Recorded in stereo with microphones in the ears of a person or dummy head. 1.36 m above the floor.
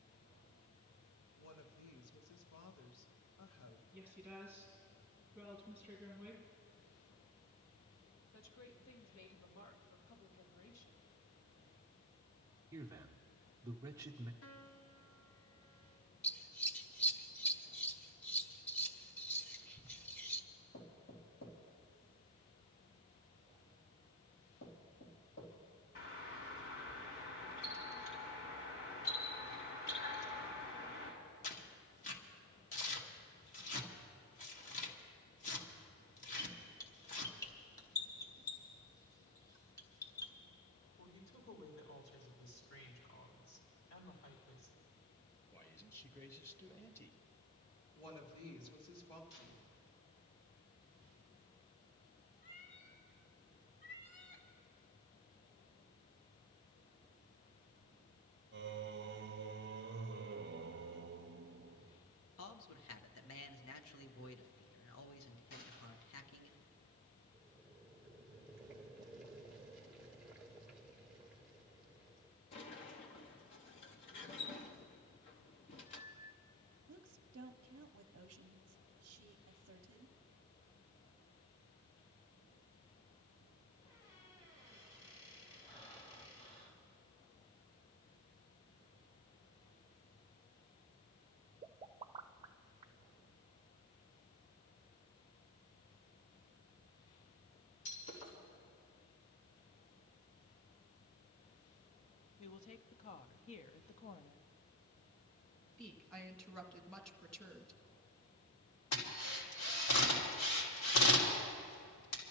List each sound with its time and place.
1.4 s a woman speaking: 85° left, 1.1 m
3.9 s a woman speaking: 5° left (ahead or behind), 2.5 m
8.3 s a woman speaking: 85° left, 1.8 m
12.7 s a man speaking: 20° right (ahead or behind), 0.6 m
14.4 s a piano: 70° left (ahead or behind), 1.6 m
16.2 s scissors: 10° left (ahead or behind), 1.0 m
20.7 s knocking: 65° left (ahead or behind), 3 m
25.9 s a doorbell: 60° left (ahead or behind), 3.5 m
31.4 s tearing paper: 40° left (ahead or behind), 2 m
36.4 s a squeak: 20° left (ahead or behind), 2 m
41.0 s a woman speaking: 75° left (ahead or behind), 4 m
45.5 s a man speaking: 15° left (ahead or behind), 1.4 m
48.0 s a woman speaking: 35° left (ahead or behind), 3.5 m
49.3 s a gunshot: 60° left (ahead or behind), 5 m
52.4 s a cat meowing: 40° left (ahead or behind), 1.6 m
58.5 s singing: 55° right (ahead or behind), 0.6 m
62.4 s a man speaking: 75° left (ahead or behind), 1.1 m
65.5 s a gunshot: 80° left, 3 m
67.3 s boiling: centre (ahead or behind), 1.2 m
72.5 s a sliding door: 35° left (ahead or behind), 0.9 m
76.9 s a woman speaking: 60° right (ahead or behind), 0.7 m
83.8 s a squeak: 35° left (ahead or behind), 5 m
85.6 s breathing: 15° left (ahead or behind), 1.4 m
91.6 s a pop: 25° right (ahead or behind), 0.5 m
97.8 s breaking glass: 75° left (ahead or behind), 4 m
102.4 s a woman speaking: 35° left (ahead or behind), 0.6 m
105.8 s a woman speaking: centre (ahead or behind), 1.8 m
108.9 s a drill: 80° left, 3 m